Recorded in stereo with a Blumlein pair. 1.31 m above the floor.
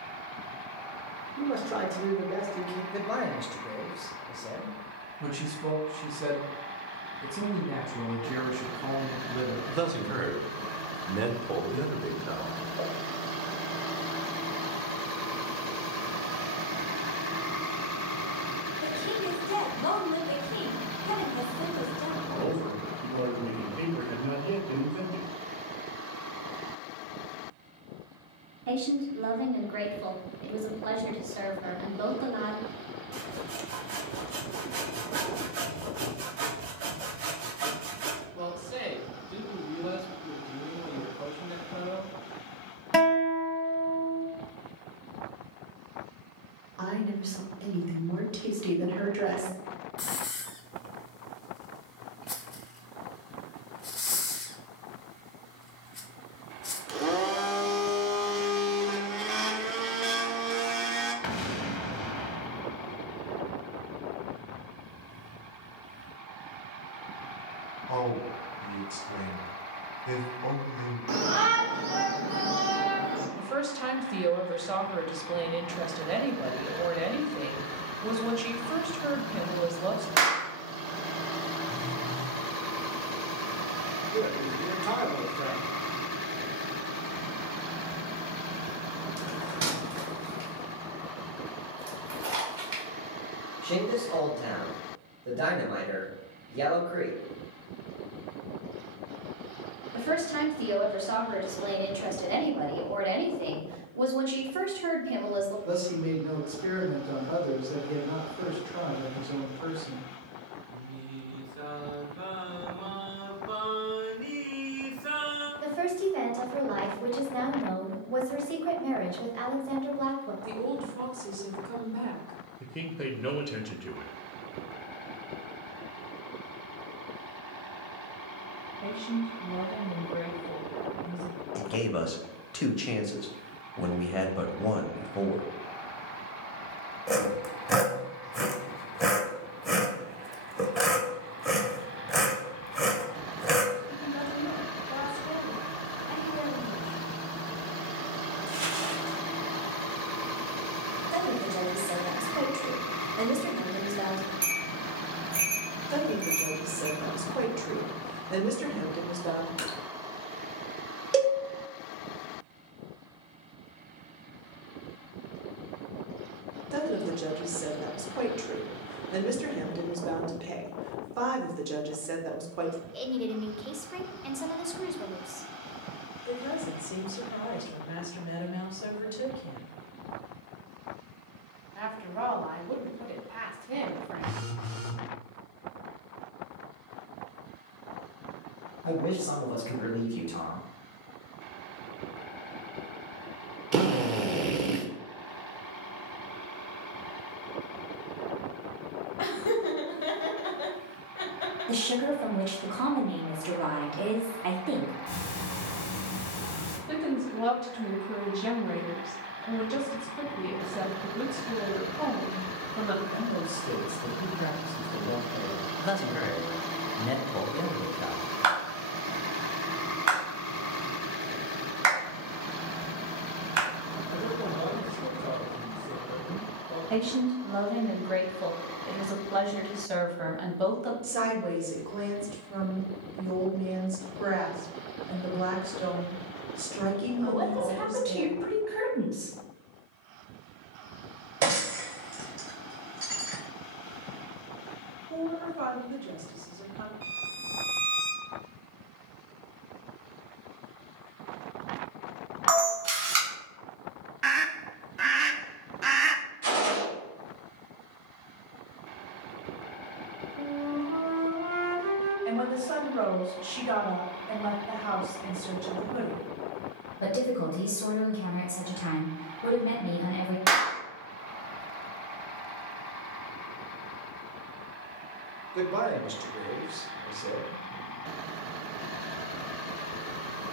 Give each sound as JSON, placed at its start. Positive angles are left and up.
{"t": 1.4, "sound": "a man speaking", "azimuth_deg": -30, "distance_m": 0.6}
{"t": 2.9, "sound": "a man speaking", "azimuth_deg": 15, "distance_m": 0.6}
{"t": 5.2, "sound": "a man speaking", "azimuth_deg": -25, "distance_m": 0.9}
{"t": 9.7, "sound": "a man speaking", "azimuth_deg": -35, "distance_m": 0.7}
{"t": 12.8, "sound": "a pop", "azimuth_deg": -60, "distance_m": 0.6}
{"t": 18.8, "sound": "a woman speaking", "azimuth_deg": 65, "distance_m": 0.7}
{"t": 22.2, "sound": "a man speaking", "azimuth_deg": -65, "distance_m": 1.0}
{"t": 28.7, "sound": "a woman speaking", "azimuth_deg": -60, "distance_m": 0.8}
{"t": 33.1, "sound": "sawing", "azimuth_deg": -50, "distance_m": 0.5}
{"t": 38.3, "sound": "a man speaking", "azimuth_deg": -65, "distance_m": 1.3}
{"t": 42.9, "sound": "a guitar", "azimuth_deg": 0, "distance_m": 0.7}
{"t": 46.8, "sound": "a woman speaking", "azimuth_deg": -50, "distance_m": 1.1}
{"t": 50.0, "sound": "a hiss", "azimuth_deg": 25, "distance_m": 0.6}
{"t": 56.9, "sound": "a blender", "azimuth_deg": -20, "distance_m": 0.5}
{"t": 61.2, "sound": "an explosion", "azimuth_deg": 30, "distance_m": 0.7}
{"t": 67.9, "sound": "a man speaking", "azimuth_deg": 55, "distance_m": 0.9}
{"t": 71.1, "sound": "a shout", "azimuth_deg": -55, "distance_m": 0.9}
{"t": 73.4, "sound": "a woman speaking", "azimuth_deg": -25, "distance_m": 0.8}
{"t": 80.2, "sound": "a clap", "azimuth_deg": -40, "distance_m": 0.6}
{"t": 81.7, "sound": "a phone buzzing", "azimuth_deg": -45, "distance_m": 1.2}
{"t": 84.1, "sound": "a man speaking", "azimuth_deg": -45, "distance_m": 0.7}
{"t": 89.2, "sound": "a bell", "azimuth_deg": -55, "distance_m": 1.0}
{"t": 93.6, "sound": "a man speaking", "azimuth_deg": -55, "distance_m": 1.3}
{"t": 99.9, "sound": "a woman speaking", "azimuth_deg": -65, "distance_m": 0.8}
{"t": 105.7, "sound": "a man speaking", "azimuth_deg": -55, "distance_m": 1.0}
{"t": 110.7, "sound": "singing", "azimuth_deg": -45, "distance_m": 0.9}
{"t": 115.6, "sound": "a woman speaking", "azimuth_deg": -55, "distance_m": 1.3}
{"t": 120.4, "sound": "a woman speaking", "azimuth_deg": -50, "distance_m": 0.9}
{"t": 122.6, "sound": "a man speaking", "azimuth_deg": 5, "distance_m": 0.6}
{"t": 128.8, "sound": "a woman speaking", "azimuth_deg": -55, "distance_m": 1.3}
{"t": 131.6, "sound": "a man speaking", "azimuth_deg": 30, "distance_m": 0.7}
{"t": 137.1, "sound": "sawing", "azimuth_deg": 0, "distance_m": 0.6}
{"t": 143.9, "sound": "a woman speaking", "azimuth_deg": 35, "distance_m": 0.7}
{"t": 148.5, "sound": "crumpling", "azimuth_deg": -55, "distance_m": 1.0}
{"t": 151.1, "sound": "a woman speaking", "azimuth_deg": -45, "distance_m": 1.0}
{"t": 154.4, "sound": "a bell", "azimuth_deg": -60, "distance_m": 1.1}
{"t": 155.9, "sound": "a woman speaking", "azimuth_deg": -40, "distance_m": 0.8}
{"t": 159.6, "sound": "dripping", "azimuth_deg": 55, "distance_m": 0.8}
{"t": 161.1, "sound": "a cowbell", "azimuth_deg": -25, "distance_m": 0.6}
{"t": 166.7, "sound": "a woman speaking", "azimuth_deg": -45, "distance_m": 0.7}
{"t": 172.9, "sound": "a woman speaking", "azimuth_deg": 0, "distance_m": 0.6}
{"t": 176.2, "sound": "a woman speaking", "azimuth_deg": 60, "distance_m": 0.8}
{"t": 181.8, "sound": "a woman speaking", "azimuth_deg": -40, "distance_m": 1.1}
{"t": 184.2, "sound": "a phone buzzing", "azimuth_deg": -50, "distance_m": 1.1}
{"t": 188.8, "sound": "a man speaking", "azimuth_deg": 60, "distance_m": 0.8}
{"t": 193.7, "sound": "a drill", "azimuth_deg": -25, "distance_m": 0.6}
{"t": 199.2, "sound": "laughter", "azimuth_deg": 60, "distance_m": 0.8}
{"t": 201.7, "sound": "a woman speaking", "azimuth_deg": -50, "distance_m": 0.6}
{"t": 205.1, "sound": "ticking", "azimuth_deg": 55, "distance_m": 0.9}
{"t": 206.9, "sound": "a woman speaking", "azimuth_deg": -30, "distance_m": 0.9}
{"t": 213.1, "sound": "a man speaking", "azimuth_deg": 65, "distance_m": 0.8}
{"t": 215.8, "sound": "a man speaking", "azimuth_deg": 30, "distance_m": 0.7}
{"t": 218.4, "sound": "a clap", "azimuth_deg": -50, "distance_m": 1.4}
{"t": 224.1, "sound": "a man speaking", "azimuth_deg": -55, "distance_m": 1.3}
{"t": 226.9, "sound": "a woman speaking", "azimuth_deg": -35, "distance_m": 0.9}
{"t": 231.0, "sound": "a woman speaking", "azimuth_deg": -50, "distance_m": 1.1}
{"t": 237.2, "sound": "a woman speaking", "azimuth_deg": -30, "distance_m": 0.9}
{"t": 241.4, "sound": "breaking glass", "azimuth_deg": -55, "distance_m": 1.3}
{"t": 245.1, "sound": "a woman speaking", "azimuth_deg": -65, "distance_m": 0.9}
{"t": 247.0, "sound": "a violin", "azimuth_deg": -45, "distance_m": 0.8}
{"t": 252.5, "sound": "a camera shutter", "azimuth_deg": -45, "distance_m": 1.4}
{"t": 254.2, "sound": "a scream", "azimuth_deg": -20, "distance_m": 0.5}
{"t": 256.4, "sound": "a gunshot", "azimuth_deg": -65, "distance_m": 1.1}
{"t": 260.4, "sound": "a flute", "azimuth_deg": -40, "distance_m": 0.9}
{"t": 262.2, "sound": "a woman speaking", "azimuth_deg": -55, "distance_m": 1.3}
{"t": 267.0, "sound": "a woman speaking", "azimuth_deg": 65, "distance_m": 0.9}
{"t": 270.5, "sound": "a clap", "azimuth_deg": -25, "distance_m": 0.6}
{"t": 275.5, "sound": "a man speaking", "azimuth_deg": -45, "distance_m": 0.8}